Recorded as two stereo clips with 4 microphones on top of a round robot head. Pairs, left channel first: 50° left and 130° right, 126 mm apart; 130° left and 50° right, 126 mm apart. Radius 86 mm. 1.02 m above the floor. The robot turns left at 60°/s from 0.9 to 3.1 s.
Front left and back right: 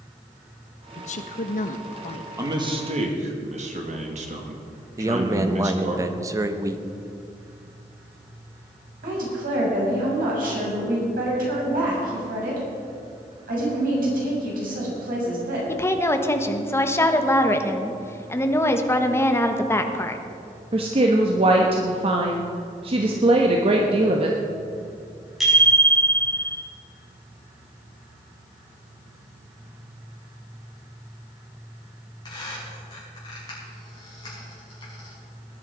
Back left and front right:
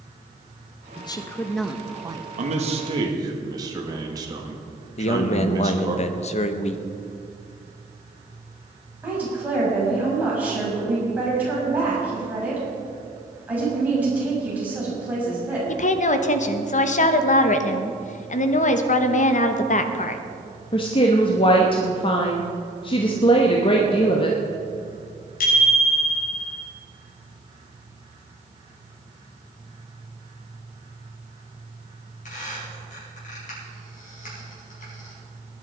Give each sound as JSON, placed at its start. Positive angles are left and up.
{"t": 0.9, "sound": "a woman speaking", "azimuth_deg": 80, "distance_m": 0.9}
{"t": 2.4, "sound": "a man speaking", "azimuth_deg": -65, "distance_m": 2.0}
{"t": 5.0, "sound": "a man speaking", "azimuth_deg": 165, "distance_m": 0.9}
{"t": 9.0, "sound": "a woman speaking", "azimuth_deg": -130, "distance_m": 6.0}
{"t": 15.7, "sound": "a woman speaking", "azimuth_deg": 120, "distance_m": 1.2}
{"t": 20.7, "sound": "a woman speaking", "azimuth_deg": 180, "distance_m": 1.1}
{"t": 25.4, "sound": "a bicycle bell", "azimuth_deg": 140, "distance_m": 6.0}
{"t": 32.2, "sound": "a squeak", "azimuth_deg": 110, "distance_m": 5.5}